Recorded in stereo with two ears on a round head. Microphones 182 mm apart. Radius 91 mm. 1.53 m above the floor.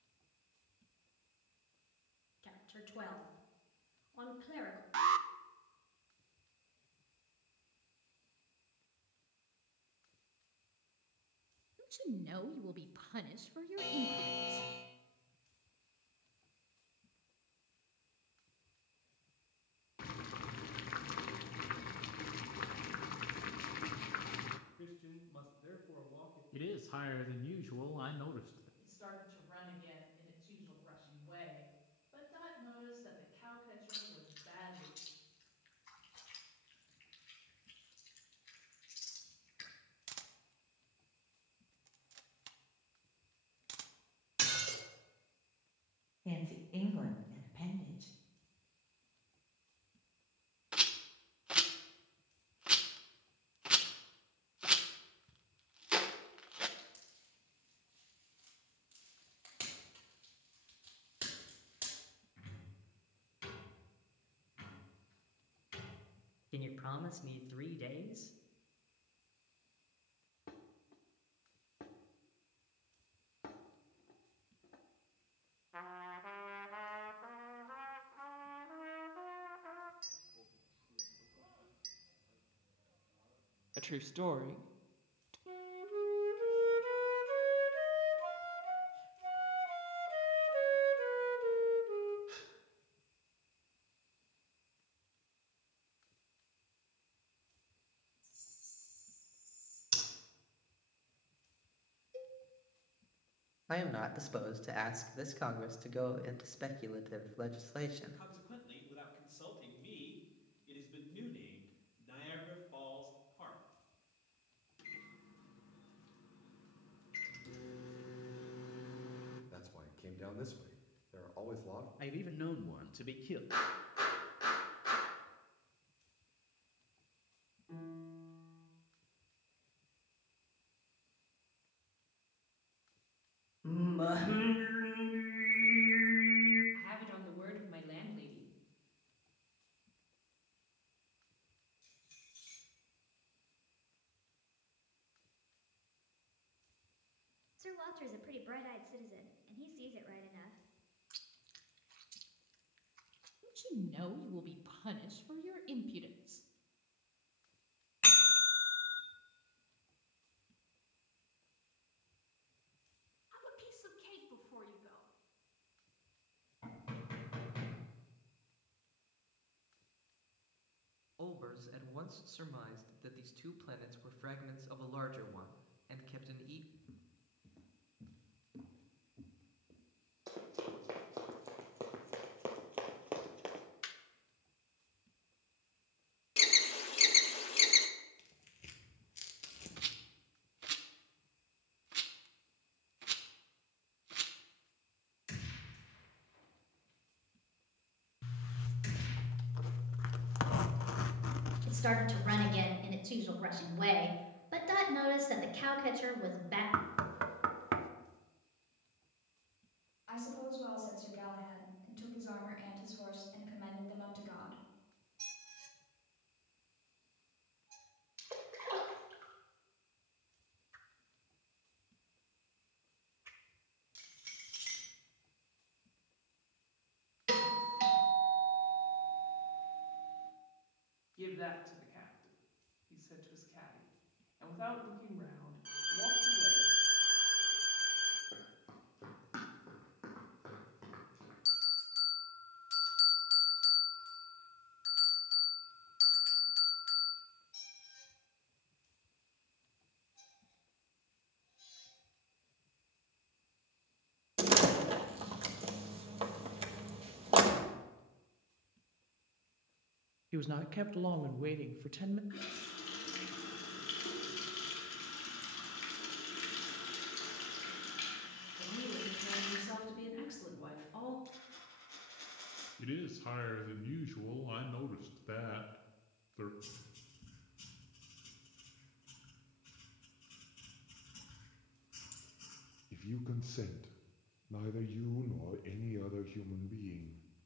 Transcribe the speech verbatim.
Chapter twelve. On clerical. Don't you know you will be punished for your impudence? Christian must therefore walk it. It is higher than usual, I noticed. It started to run again in its usual brushy way, but Dot noticed that the cowcatcher was badly. Fancy England and appendage. Can you promise me three days? A true story. I am not disposed to ask this Congress to go into speculative legislation. Consequently, without consulting me, it has been new named Niagara Falls Park. That's why it came down this way. There are always logs. I've even known one to be killed. I have it on the word of my landlady. Sir Walter's a pretty bright-eyed citizen, and he sees it right enough. Don't you know you will be punished for your impudence? Have a piece of cake before you go. Olbers at once surmised that these two planets were fragments of a larger one, and kept an e- It started to run again in its usual rushing way, but Dot noticed that the cowcatcher was bad. I suppose well, said Sir Galahad, and took his armour and his horse, and commended them unto God. Give that to the captain, he said to his caddie, and without looking round, walked away. He was not kept long in waiting for ten minutes. Emily was declaring herself to be an excellent wife. All. It is higher than usual, I noticed that. Thir- If you consent, neither you nor any other human being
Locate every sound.
2.4 s a woman speaking: 75° left (ahead or behind), 2.5 m
4.9 s an alarm: 60° right (ahead or behind), 0.5 m
11.8 s a woman speaking: 50° right (ahead or behind), 0.6 m
13.8 s a buzzer: 15° left (ahead or behind), 1.1 m
20.0 s boiling: 45° left (ahead or behind), 0.5 m
24.7 s a man speaking: 65° left (ahead or behind), 1.5 m
26.5 s a man speaking: 80° left, 0.7 m
28.8 s a woman speaking: 20° left (ahead or behind), 5 m
33.9 s chewing: 60° left (ahead or behind), 3 m
40.1 s a camera shutter: 55° right (ahead or behind), 0.6 m
44.4 s dishes clattering: 60° right (ahead or behind), 1.8 m
46.2 s a woman speaking: 10° left (ahead or behind), 1.5 m
50.7 s a rattle: 5° right (ahead or behind), 0.7 m
56.8 s a pop: 10° right (ahead or behind), 4 m
62.4 s a cupboard door: 55° left (ahead or behind), 4.5 m
66.5 s a man speaking: 60° left (ahead or behind), 1.2 m
70.5 s dishes clattering: 45° left (ahead or behind), 1.0 m
75.7 s a trumpet: 5° right (ahead or behind), 1.0 m
80.0 s a clink: 25° right (ahead or behind), 0.8 m
83.8 s a woman speaking: 30° right (ahead or behind), 0.6 m
85.5 s a flute: 30° right (ahead or behind), 0.8 m
92.3 s a gasp: 80° right, 2 m
98.2 s a rattle: 10° left (ahead or behind), 5 m
99.9 s breathing: 30° right (ahead or behind), 1.7 m
102.1 s a cowbell: 35° right (ahead or behind), 1.0 m
103.7 s a man speaking: centre (ahead or behind), 1.0 m
108.1 s a man speaking: 40° left (ahead or behind), 3 m
114.8 s a microwave: 80° left, 1.0 m
119.5 s a man speaking: 15° left (ahead or behind), 1.5 m
122.0 s a man speaking: 40° left (ahead or behind), 1.0 m
123.5 s a clap: 20° left (ahead or behind), 4.5 m
127.7 s a piano: 5° left (ahead or behind), 7 m
133.6 s singing: 10° left (ahead or behind), 2 m
136.7 s a woman speaking: 45° left (ahead or behind), 3 m
141.8 s keys jangling: 45° left (ahead or behind), 6 m
147.6 s a woman speaking: 55° right (ahead or behind), 1.3 m
151.1 s chewing: 45° right (ahead or behind), 0.6 m
153.4 s a woman speaking: 30° right (ahead or behind), 0.9 m
158.0 s a bell: 10° left (ahead or behind), 0.9 m
163.3 s a woman speaking: 70° left (ahead or behind), 2.5 m
166.6 s knocking: 25° left (ahead or behind), 5 m
171.2 s a man speaking: 80° right, 1.1 m
176.8 s footsteps: 20° left (ahead or behind), 1.5 m; by 179.8 s 40° right (ahead or behind), 2.5 m
180.3 s running footsteps: 20° right (ahead or behind), 2.5 m; by 183.7 s 5° right (ahead or behind), 1.5 m
183.8 s laughter: 65° left (ahead or behind), 1.0 m
186.4 s an alarm: 30° left (ahead or behind), 0.7 m
188.2 s tearing paper: 35° left (ahead or behind), 1.2 m
189.8 s a rattle: 55° right (ahead or behind), 0.7 m
195.3 s a gunshot: 65° left (ahead or behind), 5 m
198.2 s a zipper: 70° left (ahead or behind), 0.8 m
201.7 s a woman speaking: 45° right (ahead or behind), 2.5 m
206.7 s knocking: 70° right (ahead or behind), 0.6 m
210.1 s a woman speaking: 55° left (ahead or behind), 7 m
215.2 s a squeak: 80° right, 2.0 m
218.2 s a splash: 15° right (ahead or behind), 3 m
220.7 s a whoosh: 15° right (ahead or behind), 1.4 m
223.9 s keys jangling: 10° right (ahead or behind), 2.5 m
227.3 s a doorbell: 45° right (ahead or behind), 2 m
231.2 s a woman speaking: 20° left (ahead or behind), 3.5 m
235.7 s a violin: 10° right (ahead or behind), 2.5 m
238.3 s running footsteps: 30° left (ahead or behind), 4 m; by 241.3 s 5° right (ahead or behind), 7 m
241.4 s a bell: 75° left (ahead or behind), 3.5 m
247.5 s a squeak: 70° left (ahead or behind), 3.5 m
254.4 s a door slam: 30° right (ahead or behind), 1.0 m
260.3 s a woman speaking: 45° right (ahead or behind), 0.8 m
262.3 s a running tap: 75° left (ahead or behind), 2.5 m
268.6 s a woman speaking: 75° left (ahead or behind), 2.5 m
271.2 s a dropped coin: 15° left (ahead or behind), 6.5 m
272.8 s a man speaking: 60° left (ahead or behind), 0.9 m
276.6 s writing: 75° left (ahead or behind), 4.5 m
282.9 s a man speaking: 40° left (ahead or behind), 0.6 m